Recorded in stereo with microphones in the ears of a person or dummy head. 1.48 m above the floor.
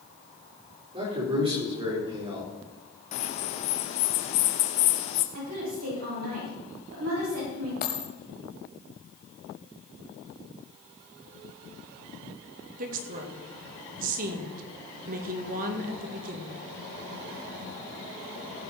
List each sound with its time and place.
0.9 s a man speaking: 35° right (ahead or behind), 4 m
3.1 s a bird: 40° left (ahead or behind), 0.9 m
5.3 s a woman speaking: 90° right, 7 m
7.8 s a dropped coin: 55° left (ahead or behind), 1.9 m
12.8 s a woman speaking: 45° right (ahead or behind), 2 m